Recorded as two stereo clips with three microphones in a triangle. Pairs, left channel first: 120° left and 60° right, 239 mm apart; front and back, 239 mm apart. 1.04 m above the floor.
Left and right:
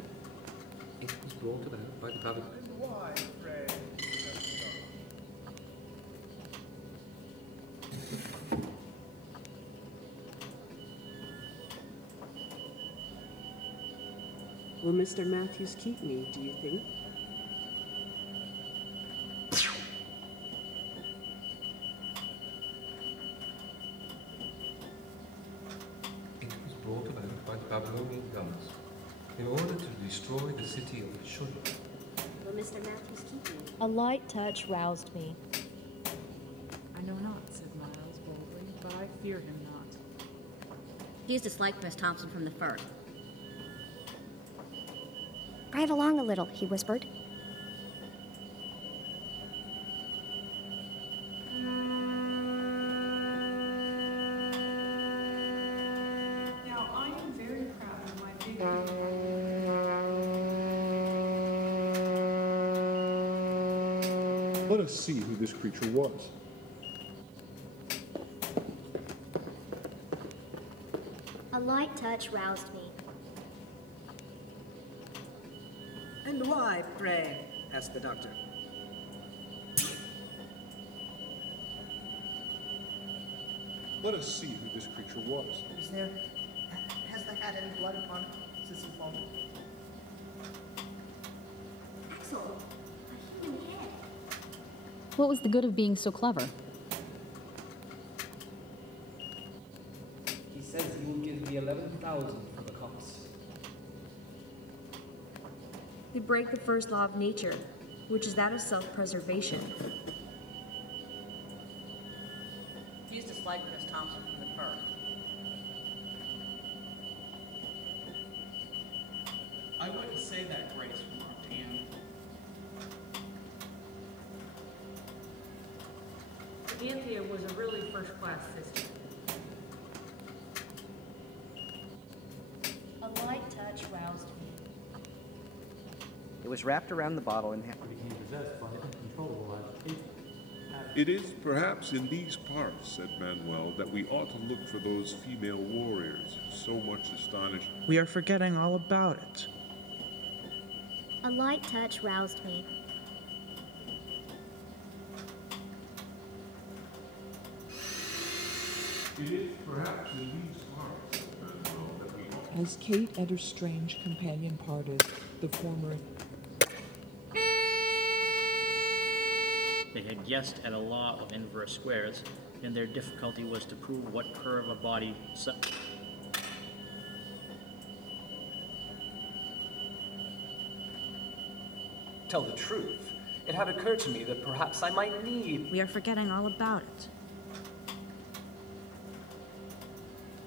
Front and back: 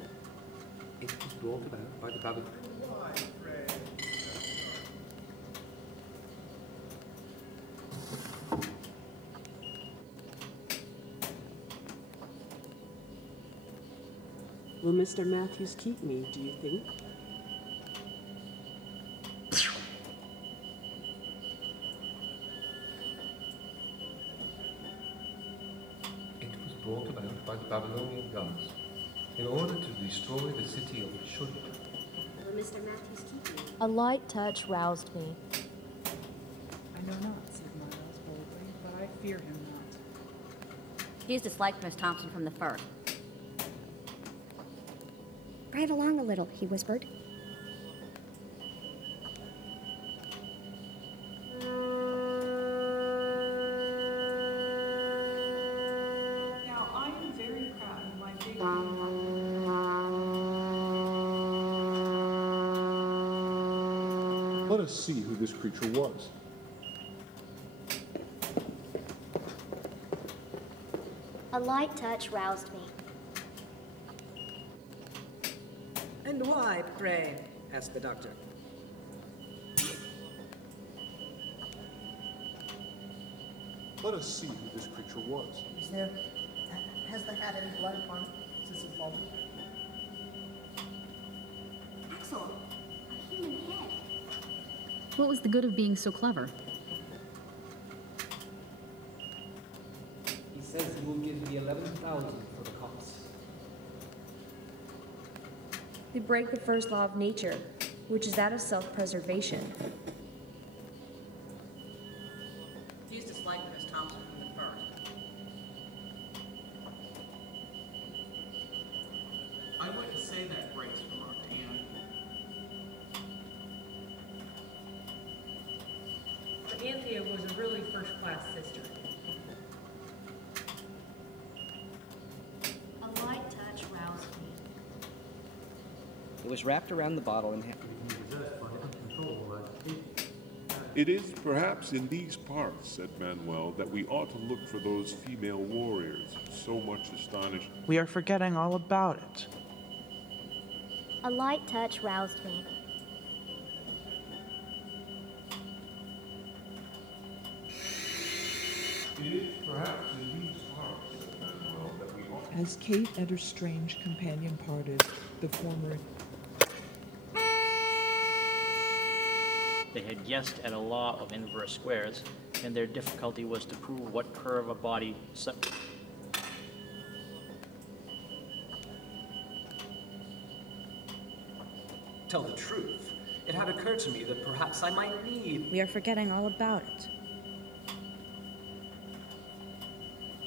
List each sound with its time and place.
1.0 s a man speaking: 80° right, 3.5 m
2.5 s a man speaking: 30° right, 4 m
4.0 s a dropped coin: 80° right, 6.5 m
7.9 s a drawer: 105° right, 1.5 m
14.8 s a woman speaking: 60° left, 0.8 m
19.5 s a gunshot: 15° left, 2 m
26.4 s a man speaking: 95° right, 5 m
32.4 s a woman speaking: 25° right, 3 m
33.8 s a woman speaking: 70° left, 0.6 m
36.9 s a woman speaking: 45° right, 1.9 m
41.3 s a woman speaking: 95° right, 1.1 m
45.7 s a woman speaking: 150° right, 0.5 m
51.5 s a flute: 105° right, 4.5 m
56.6 s a woman speaking: 110° right, 9.5 m
58.6 s a trumpet: 110° right, 1.3 m
64.7 s a man speaking: 110° right, 1.0 m
68.2 s running footsteps: 5° left, 1.3 m; by 71.4 s 75° right, 5 m
71.5 s a woman speaking: 90° right, 2 m
76.2 s a man speaking: 145° left, 1.7 m
79.8 s a clunk: 85° right, 2 m
84.0 s a man speaking: 105° right, 2.5 m
85.8 s a man speaking: 100° right, 5.5 m
92.1 s a woman speaking: 105° right, 8.5 m
95.2 s a woman speaking: 170° right, 0.6 m
100.5 s a man speaking: 115° right, 4 m
106.1 s a woman speaking: 130° left, 1.6 m
109.5 s crumpling: 140° left, 1.1 m
113.1 s a woman speaking: 35° right, 4.5 m
119.8 s a woman speaking: 15° right, 5.5 m
126.7 s a woman speaking: 125° right, 5.5 m
133.0 s a woman speaking: 10° right, 4 m
136.4 s a man speaking: 50° left, 0.7 m
137.8 s a man speaking: 5° right, 3.5 m
140.9 s a man speaking: 135° left, 1.1 m
147.9 s a woman speaking: 85° right, 0.6 m
151.2 s a woman speaking: 95° right, 0.7 m
157.7 s a blender: 40° right, 1.2 m
159.2 s a man speaking: 85° right, 6 m
162.5 s a woman speaking: 5° right, 0.7 m
165.0 s hammering: 95° left, 1.1 m
167.3 s a violin: 70° right, 0.6 m
169.9 s a man speaking: 85° right, 1.4 m
175.6 s a clap: 90° right, 7.5 m
182.3 s a man speaking: 145° right, 3 m
185.7 s a woman speaking: 125° left, 0.5 m